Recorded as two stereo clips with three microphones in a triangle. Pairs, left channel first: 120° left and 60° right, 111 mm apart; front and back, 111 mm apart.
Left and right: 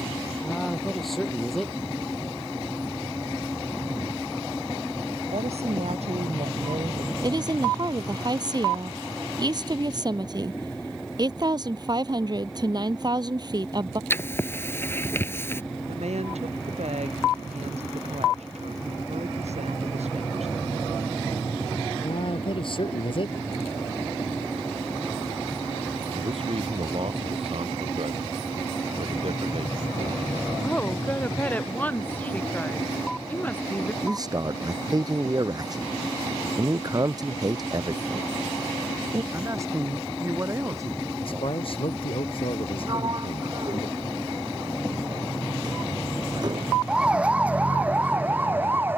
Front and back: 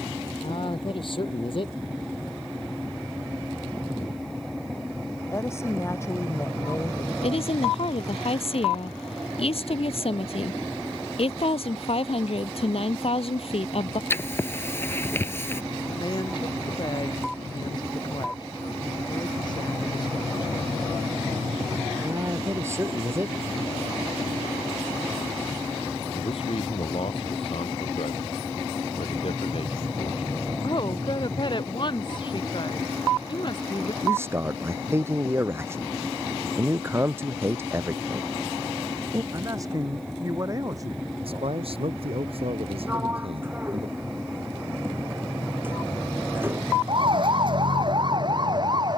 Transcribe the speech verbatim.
Not pretty certain, is it? Edison Naturally Network. It is in the heart of the High Sierra, east of Yosemite, eight thousand five hundred to nine thousand feet above. Man took the bag and the collapse. Not pretty certain, is it? For this reason, the loss was constant present. Oh, go to bed at once, she cried. You must be the... You start by hating the irrational, and you come to hate everything. I'm asking you what ails you. Squire smoked the oak saw with his hand.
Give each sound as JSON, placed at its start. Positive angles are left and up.
{"t": 0.4, "sound": "a man speaking", "azimuth_deg": 35}
{"t": 5.3, "sound": "a woman speaking", "azimuth_deg": -65}
{"t": 7.2, "sound": "a woman speaking", "azimuth_deg": -15}
{"t": 14.1, "sound": "writing", "azimuth_deg": 60}
{"t": 15.9, "sound": "a woman speaking", "azimuth_deg": -50}
{"t": 22.0, "sound": "a man speaking", "azimuth_deg": 120}
{"t": 26.1, "sound": "a man speaking", "azimuth_deg": -30}
{"t": 30.6, "sound": "a woman speaking", "azimuth_deg": 45}
{"t": 34.0, "sound": "a man speaking", "azimuth_deg": -110}
{"t": 39.3, "sound": "a man speaking", "azimuth_deg": -120}
{"t": 41.2, "sound": "a man speaking", "azimuth_deg": 155}
{"t": 42.9, "sound": "a sliding door", "azimuth_deg": -110}
{"t": 46.9, "sound": "a siren", "azimuth_deg": -140}